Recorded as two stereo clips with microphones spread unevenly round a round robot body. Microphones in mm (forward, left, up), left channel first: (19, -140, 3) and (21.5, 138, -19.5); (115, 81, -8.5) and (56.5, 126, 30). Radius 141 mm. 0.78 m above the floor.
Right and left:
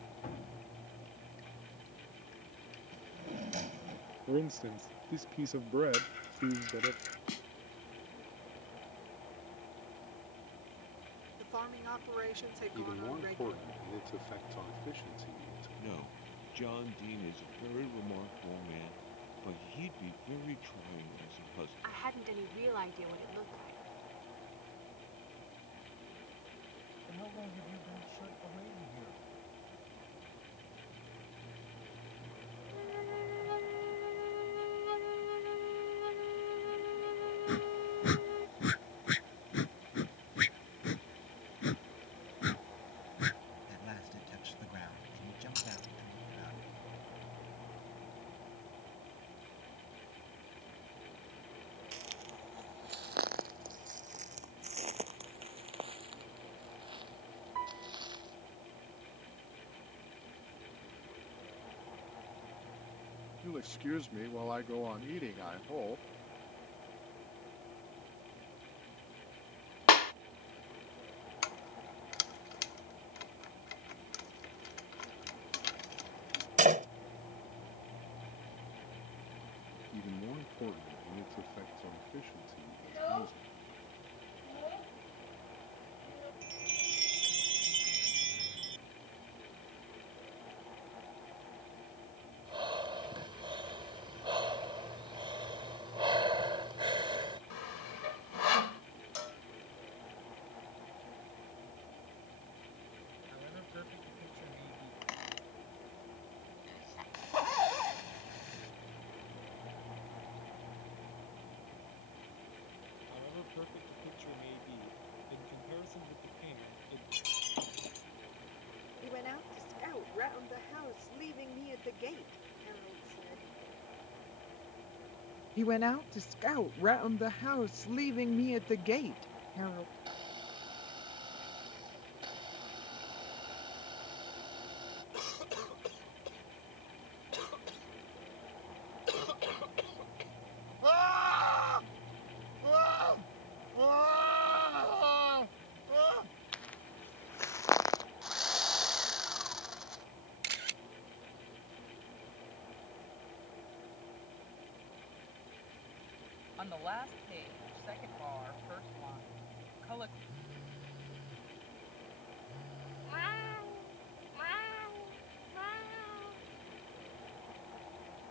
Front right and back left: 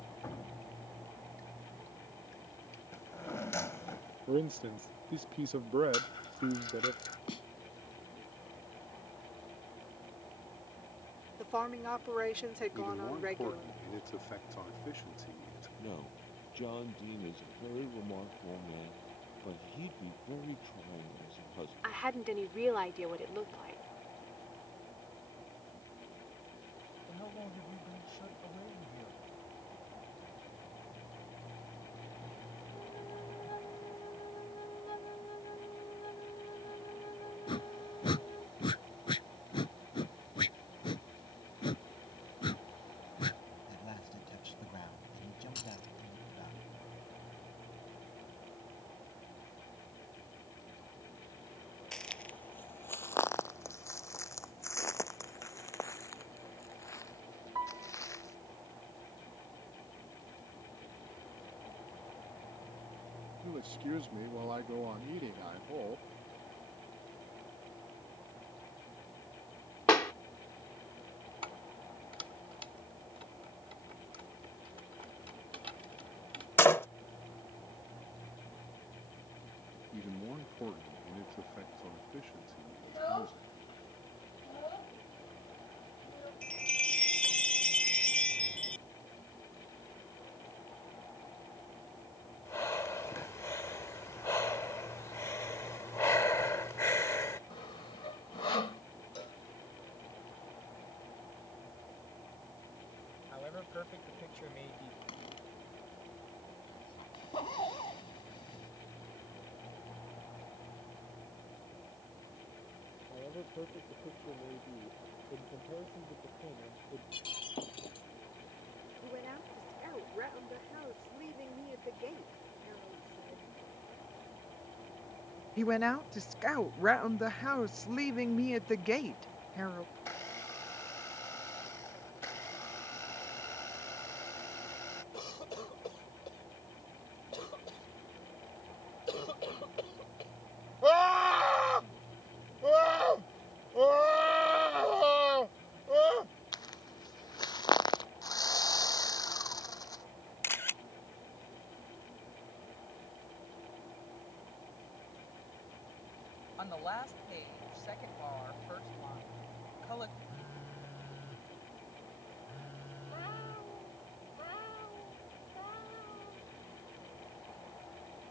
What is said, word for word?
For instance, this piece of bread proves that it... The farming operations had gone on regularly. Even more important in its effect on efficiency is... No, John Dean is a very remarkable man, but he'd be very trying as a husband. I hadn't any real idea what it looked like. And how long have you been shut away here? At last it touched the ground, and he jumped back and looked about it. You'll excuse me while I go on eating, I hope. Even more important in its effects on efficiency is music. However perfect the picture may be. However perfect the picture may be, in comparison with the painter, it... We went out to scout round the house, leaving me at the gate, Harold said. He went out to scout round the house, leaving me at the gate, Harold. On the last page, second bar, first line, color...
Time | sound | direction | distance
0.2 | dripping | 30° right | ?
2.9 | a drawer | 25° left | ?
4.3 | a man speaking | 145° left | ?
5.9 | a rattle | 30° right | ?
7.3 | a snare drum | 55° right | ?
11.4 | a woman speaking | 55° left | ?
12.7 | a man speaking | 15° right | ?
15.8 | a man speaking | 50° right | ?
21.8 | a woman speaking | 60° left | ?
27.1 | a man speaking | 10° right | ?
32.7 | a flute | 110° right | ?
37.5 | a whoosh | 45° right | ?
43.7 | a man speaking | 50° right | ?
45.5 | keys jangling | 70° right | ?
51.9 | footsteps | 80° left | ?
57.5 | a piano | 110° left | ?
63.4 | a man speaking | 170° left | ?
69.9 | a clap | 110° right | ?
71.4 | keys jangling | 150° right | ?
76.6 | a door slam | 25° left | ?
79.9 | a man speaking | 65° right | ?
82.8 | a child speaking | 25° right | ?
86.4 | a chime | 40° left | ?
92.5 | breathing | 15° left | ?
97.5 | sawing | 80° right | ?
99.2 | a cowbell | 105° right | ?
103.3 | a man speaking | 40° left | ?
105.0 | a squeak | 85° right | ?
107.1 | a zipper | 95° right | ?
113.1 | a man speaking | 120° right | ?
117.1 | breaking glass | 65° right | ?
119.0 | a woman speaking | 160° right | ?
125.6 | a woman speaking | 30° right | ?
129.9 | a blender | 15° left | ?
135.1 | a cough | 65° right | ?
140.8 | a scream | 60° left | ?
146.5 | footsteps | 5° right | ?
148.2 | sawing | straight ahead | ?
150.4 | a camera shutter | 50° left | ?
156.6 | a woman speaking | 5° left | ?
160.3 | a phone buzzing | 30° left | ?
163.1 | a cat meowing | 105° right | ?